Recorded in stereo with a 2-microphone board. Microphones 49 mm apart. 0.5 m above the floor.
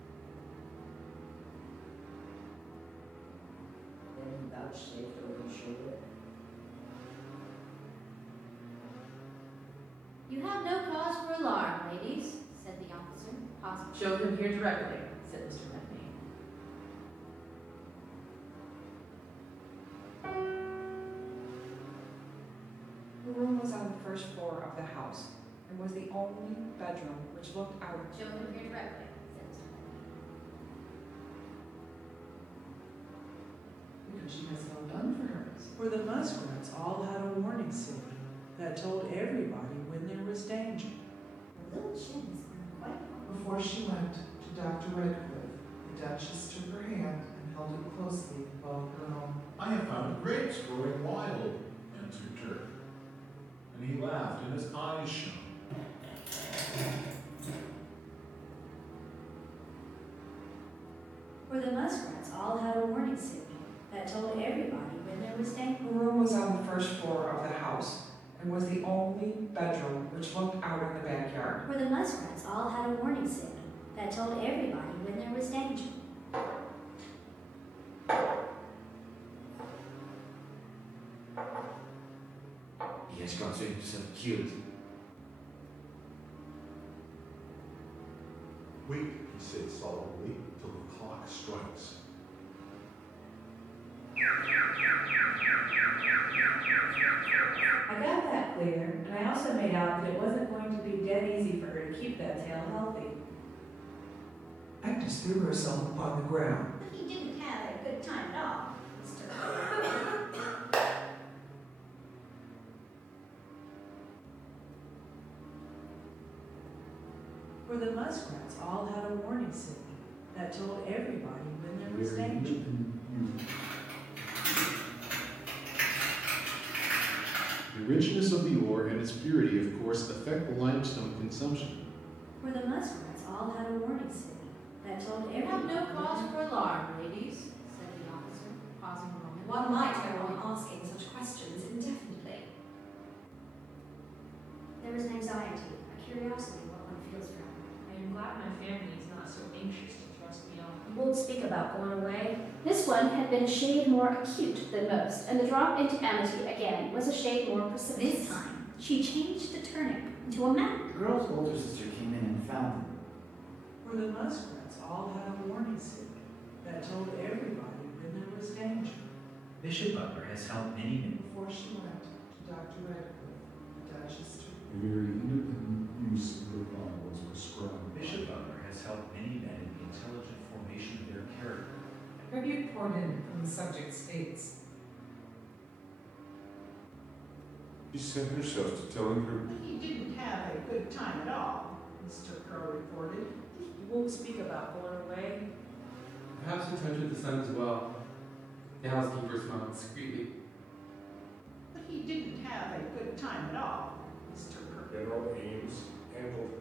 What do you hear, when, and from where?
4.1 s a man speaking: 5° left (ahead or behind), 1.6 m; by 6.0 s 40° left (ahead or behind), 1.3 m
10.3 s a woman speaking: 30° right (ahead or behind), 0.7 m
13.9 s a woman speaking: 45° right (ahead or behind), 1.3 m
20.2 s a piano: 20° right (ahead or behind), 0.6 m
23.2 s a woman speaking: 15° right (ahead or behind), 0.7 m
28.1 s a woman speaking: centre (ahead or behind), 1.8 m
34.1 s a woman speaking: 20° right (ahead or behind), 0.9 m
35.8 s a woman speaking: 15° right (ahead or behind), 0.6 m
41.5 s a woman speaking: 5° right (ahead or behind), 1.2 m
43.3 s a woman speaking: 35° left (ahead or behind), 1.4 m
49.6 s a man speaking: 5° left (ahead or behind), 1.9 m
55.7 s dripping: 15° left (ahead or behind), 1.9 m
61.5 s a woman speaking: 5° left (ahead or behind), 1.9 m
65.8 s a woman speaking: 5° left (ahead or behind), 1.9 m
71.7 s a woman speaking: 20° left (ahead or behind), 0.7 m
76.3 s a clink: 25° right (ahead or behind), 1.2 m
83.1 s a man speaking: 15° right (ahead or behind), 0.9 m
88.9 s a man speaking: 20° right (ahead or behind), 1.4 m
94.2 s an alarm: 15° right (ahead or behind), 1.9 m
97.9 s a woman speaking: 50° left (ahead or behind), 1.5 m
104.8 s a woman speaking: 25° right (ahead or behind), 1.5 m
106.8 s a woman speaking: 10° left (ahead or behind), 1.3 m
109.3 s a cough: 25° left (ahead or behind), 1.3 m
110.7 s a clap: 15° left (ahead or behind), 0.6 m
117.7 s a woman speaking: 20° right (ahead or behind), 1.6 m
121.8 s a man speaking: 35° left (ahead or behind), 1.3 m
123.4 s typing on a keyboard: 25° right (ahead or behind), 1.3 m
127.7 s a man speaking: 5° left (ahead or behind), 0.7 m
132.4 s a woman speaking: 30° right (ahead or behind), 0.7 m
135.3 s a woman speaking: 10° left (ahead or behind), 1.3 m
139.4 s a woman speaking: 40° left (ahead or behind), 1.9 m
144.8 s a woman speaking: 10° left (ahead or behind), 1.3 m
147.9 s a woman speaking: 40° right (ahead or behind), 0.9 m
150.9 s a woman speaking: 5° left (ahead or behind), 1.1 m
152.6 s a woman speaking: 15° right (ahead or behind), 0.7 m
157.9 s a woman speaking: centre (ahead or behind), 0.7 m
160.9 s a man speaking: 55° right (ahead or behind), 1.3 m
163.8 s a woman speaking: 25° left (ahead or behind), 1.5 m
169.6 s a man speaking: 15° left (ahead or behind), 1.8 m
171.2 s a woman speaking: 25° right (ahead or behind), 1.6 m
174.7 s a man speaking: 45° left (ahead or behind), 1.9 m
177.9 s a man speaking: 45° right (ahead or behind), 1.9 m
182.3 s a woman speaking: 30° left (ahead or behind), 1.5 m
187.9 s a man speaking: 5° right (ahead or behind), 0.7 m
189.5 s a woman speaking: 25° left (ahead or behind), 1.5 m
193.8 s a woman speaking: 5° left (ahead or behind), 0.6 m
196.4 s a man speaking: 5° right (ahead or behind), 1.9 m
201.7 s a woman speaking: 5° left (ahead or behind), 0.7 m
204.9 s a man speaking: 50° right (ahead or behind), 1.4 m